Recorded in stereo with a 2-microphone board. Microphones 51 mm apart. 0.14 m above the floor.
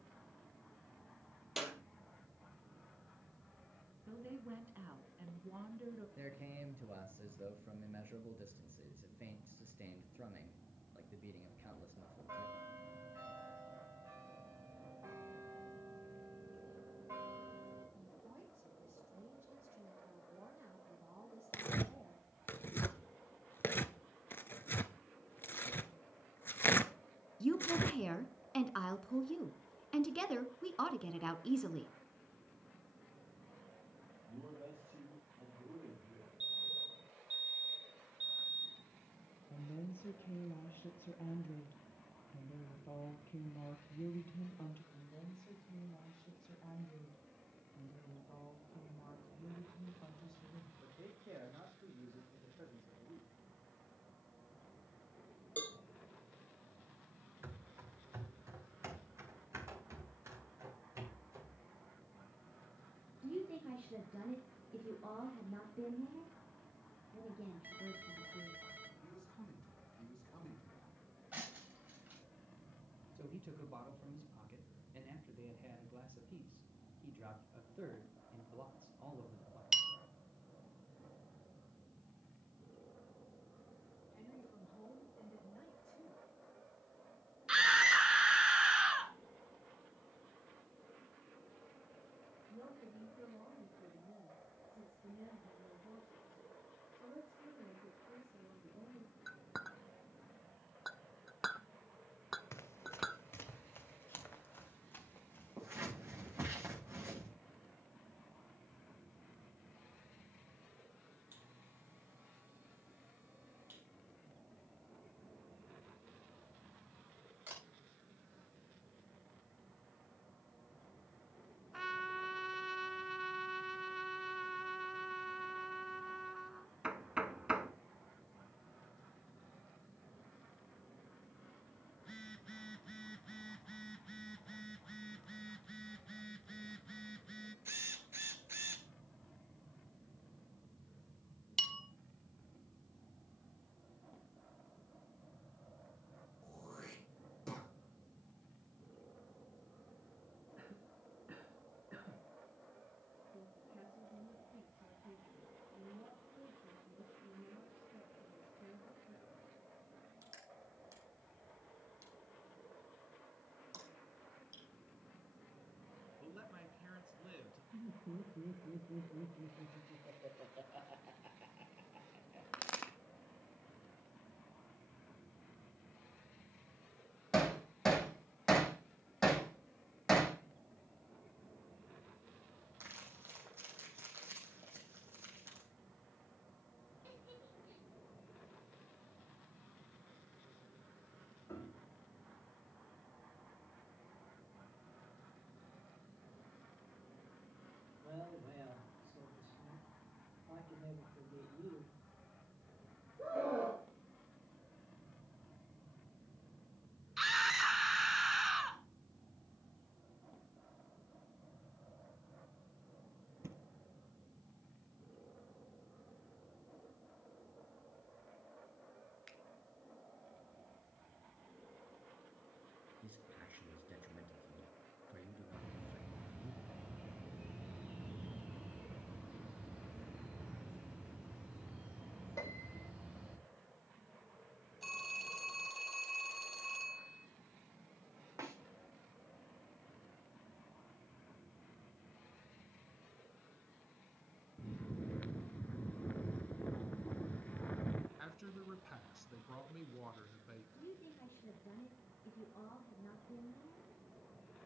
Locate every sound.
1.6 s a clap: 5° right (ahead or behind), 3 m
4.1 s a woman speaking: 40° right (ahead or behind), 1.6 m
6.2 s a man speaking: 45° right (ahead or behind), 2 m
11.5 s a bell: 80° right, 5 m
17.9 s a woman speaking: 45° right (ahead or behind), 6 m
21.5 s tearing paper: 45° left (ahead or behind), 0.6 m
27.4 s a woman speaking: 15° left (ahead or behind), 1.2 m
34.2 s a man speaking: 40° right (ahead or behind), 6.5 m
36.4 s a fire alarm: 30° right (ahead or behind), 5 m
39.5 s a woman speaking: 45° left (ahead or behind), 2.5 m
44.9 s a woman speaking: 15° left (ahead or behind), 5 m
50.8 s a man speaking: 70° right (ahead or behind), 5.5 m
55.6 s a cowbell: 35° left (ahead or behind), 1.2 m
57.4 s running footsteps: 50° right (ahead or behind), 2.0 m; by 61.5 s 70° right (ahead or behind), 7.5 m
63.2 s a woman speaking: 25° right (ahead or behind), 2.5 m
67.6 s a ringtone: 35° right (ahead or behind), 1.2 m
69.0 s a man speaking: 20° left (ahead or behind), 8.5 m
71.3 s breaking glass: 35° right (ahead or behind), 9.5 m
73.2 s a man speaking: 35° right (ahead or behind), 3 m
79.7 s a bell: 10° right (ahead or behind), 1.2 m
84.1 s a woman speaking: 20° left (ahead or behind), 5.5 m
87.5 s a scream: 15° right (ahead or behind), 2 m
92.5 s a woman speaking: 60° right (ahead or behind), 7 m
99.3 s a clink: centre (ahead or behind), 0.7 m
102.5 s running footsteps: 65° left (ahead or behind), 1.2 m; by 106.6 s 35° left (ahead or behind), 4 m
105.6 s scissors: 60° right (ahead or behind), 8.5 m
111.3 s a buzzer: 45° right (ahead or behind), 3.5 m
117.5 s a camera shutter: 45° right (ahead or behind), 9.5 m
121.7 s a trumpet: 5° right (ahead or behind), 0.5 m
126.8 s knocking: 20° right (ahead or behind), 1.2 m
132.0 s a phone buzzing: 10° left (ahead or behind), 0.9 m
137.7 s a drill: 55° right (ahead or behind), 1.3 m
141.6 s a bell: 10° left (ahead or behind), 1.3 m
146.4 s throat clearing: 10° left (ahead or behind), 3.5 m
150.6 s a cough: 35° right (ahead or behind), 1.7 m
153.3 s a woman speaking: 30° right (ahead or behind), 7.5 m
160.2 s crushing: 75° right (ahead or behind), 3.5 m
166.2 s a man speaking: 20° right (ahead or behind), 1.7 m
167.7 s laughter: 35° right (ahead or behind), 3 m
172.5 s a pop: 25° left (ahead or behind), 1.4 m
177.3 s hammering: 10° left (ahead or behind), 3 m
182.8 s crumpling: 50° right (ahead or behind), 4 m
187.0 s a giggle: 50° right (ahead or behind), 8 m
191.5 s a piano: 60° left (ahead or behind), 3 m
198.0 s a man speaking: 40° right (ahead or behind), 7.5 m
203.2 s a scream: 25° right (ahead or behind), 2.5 m
207.2 s a scream: 5° right (ahead or behind), 1.5 m
213.4 s a thud: 70° right (ahead or behind), 1.1 m
219.3 s a finger snap: 10° left (ahead or behind), 1.5 m
223.0 s a man speaking: 35° right (ahead or behind), 2.0 m
225.5 s a bird: 20° right (ahead or behind), 3.5 m
232.4 s a piano: 80° left, 1.7 m
234.8 s a phone ringing: centre (ahead or behind), 3 m
238.4 s a snare drum: 85° right, 5 m
244.6 s snoring: 30° left (ahead or behind), 0.5 m
248.2 s a man speaking: 5° right (ahead or behind), 1.1 m
250.7 s a woman speaking: 50° left (ahead or behind), 2 m